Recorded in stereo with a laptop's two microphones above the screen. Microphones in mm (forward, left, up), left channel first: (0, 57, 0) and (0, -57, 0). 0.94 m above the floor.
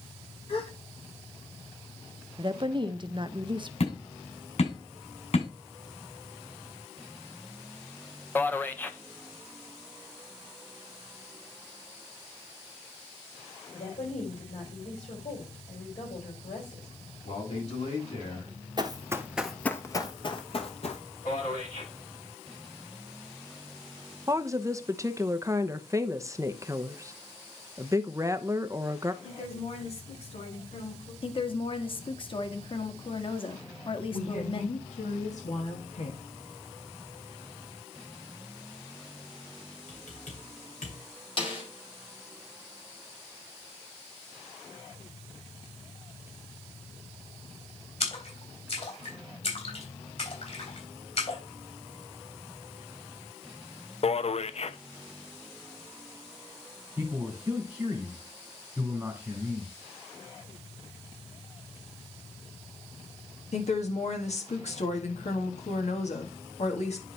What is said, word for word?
The Pening did not release. Out of range. The Pening did not release her hold and redoubled her caresses. While they delayed there. Out of range. Hogs of this particular kind are famous snake killers. A big rattler or a gar- I think there's more in the spook story than Colonel McClure. I think there's more in the spook story than Colonel McClure knows of, or at least we had many curious wild hair. Out of range. People were still curious. You will not hear me. I think there is more in this spook story than Colonel McClure knows of, or at least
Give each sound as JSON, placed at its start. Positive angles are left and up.
{"t": 0.5, "sound": "a gasp", "side_deg": 50, "distance_m": 1.5}
{"t": 2.4, "sound": "a woman speaking", "side_deg": -40, "distance_m": 0.5}
{"t": 3.8, "sound": "hammering", "side_deg": 60, "distance_m": 6.0}
{"t": 8.3, "sound": "a man speaking", "side_deg": 15, "distance_m": 0.6}
{"t": 13.7, "sound": "a woman speaking", "side_deg": 70, "distance_m": 3.5}
{"t": 17.2, "sound": "a man speaking", "side_deg": 80, "distance_m": 6.5}
{"t": 18.8, "sound": "running footsteps", "side_deg": -35, "distance_m": 1.3}
{"t": 21.2, "sound": "a man speaking", "side_deg": 80, "distance_m": 6.5}
{"t": 24.3, "sound": "a woman speaking", "side_deg": -25, "distance_m": 0.7}
{"t": 29.2, "sound": "a woman speaking", "side_deg": 60, "distance_m": 6.0}
{"t": 31.2, "sound": "a woman speaking", "side_deg": 45, "distance_m": 1.5}
{"t": 34.1, "sound": "a woman speaking", "side_deg": 75, "distance_m": 1.4}
{"t": 39.9, "sound": "typing on a keyboard", "side_deg": 75, "distance_m": 3.0}
{"t": 41.4, "sound": "a snare drum", "side_deg": 45, "distance_m": 2.5}
{"t": 48.0, "sound": "a splash", "side_deg": 60, "distance_m": 4.0}
{"t": 54.0, "sound": "a man speaking", "side_deg": 55, "distance_m": 0.6}
{"t": 57.0, "sound": "a man speaking", "side_deg": -15, "distance_m": 3.0}
{"t": 63.5, "sound": "a woman speaking", "side_deg": 65, "distance_m": 1.8}